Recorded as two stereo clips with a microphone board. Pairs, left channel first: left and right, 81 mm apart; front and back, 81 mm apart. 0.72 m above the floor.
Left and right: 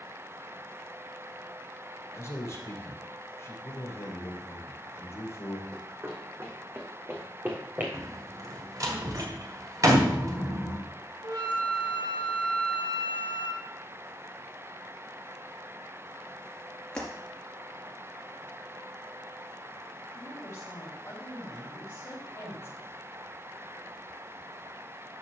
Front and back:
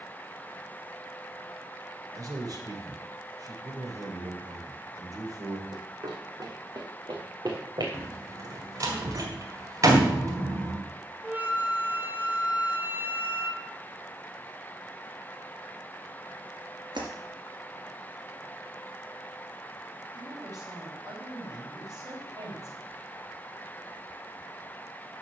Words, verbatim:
As I was speaking, she put her hand over me and drew forth another song. Other than it's so fancy.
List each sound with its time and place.
2.1 s a man speaking: 145° left, 2.5 m
5.7 s running footsteps: 145° right, 1.9 m; by 7.8 s 160° right, 3 m
7.9 s a door slam: 135° right, 2.5 m
11.2 s a flute: 115° right, 2 m
16.9 s breaking glass: 165° left, 2.5 m
20.1 s a woman speaking: 135° left, 4.5 m